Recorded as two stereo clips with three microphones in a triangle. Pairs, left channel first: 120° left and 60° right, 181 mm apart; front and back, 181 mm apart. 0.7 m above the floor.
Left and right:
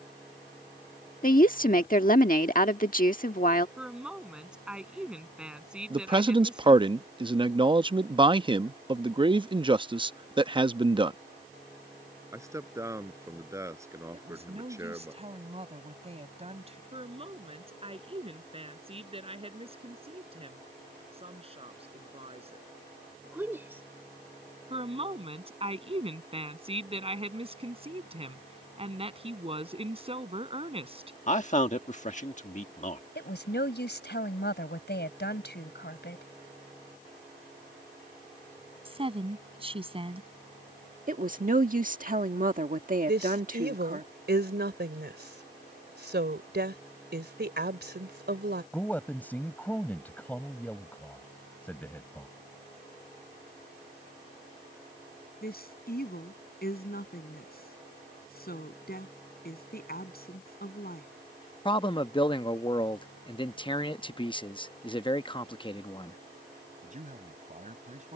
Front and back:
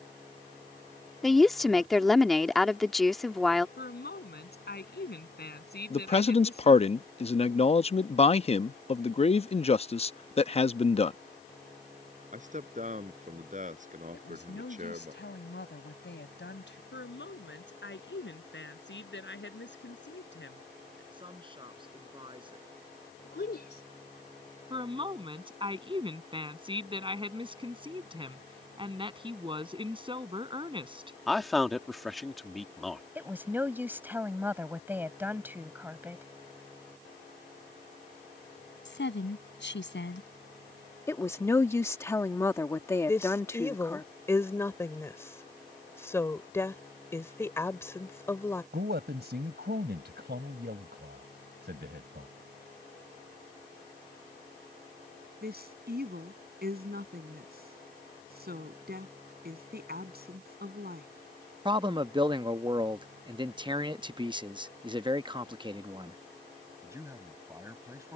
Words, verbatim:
They used to make their lemonade out of the juice of wild. For a moment, I even fancied the president's pardon is an acknowledgement by him of the grave injustice that has been done. I stepped down from the desk and offered him no a chair. Use but telling Mother what they had done to her. For a moment, I even fancied that I had misconceived him. Some shops advise it. Goodness. For a moment, I even fancied that I had misconceived him, and that he was in sober earnest. I found it refreshing to meet Mark. It was no use telling Mother what they had done to the carpet. Seven, she said. It was no use telling Mother what they had this done to evil the carpet. Is nothingness. So death is the absence of life. Go up and sing a cronan to Colonel Yellowclaw, said the head father. This evil is nothingness. So death is the absence of life. The problem of building a world and then tearing it to pieces is a very complicated one. Did you have a fireplace for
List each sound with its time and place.
1.2 s a woman speaking: 90° left
3.8 s a woman speaking: 25° left
5.9 s a man speaking: 20° right
12.3 s a man speaking: 135° right
14.1 s a woman speaking: 5° right
16.9 s a woman speaking: straight ahead
21.1 s a woman speaking: 115° right
23.2 s a woman speaking: 20° left
24.7 s a woman speaking: 120° right
31.3 s a man speaking: 90° left
33.1 s a woman speaking: 100° left
38.9 s a woman speaking: straight ahead
41.1 s a woman speaking: 70° right
43.1 s a woman speaking: 75° right
48.7 s a man speaking: 160° right
55.4 s a woman speaking: 150° left
61.6 s a man speaking: 150° left
66.8 s a man speaking: 105° right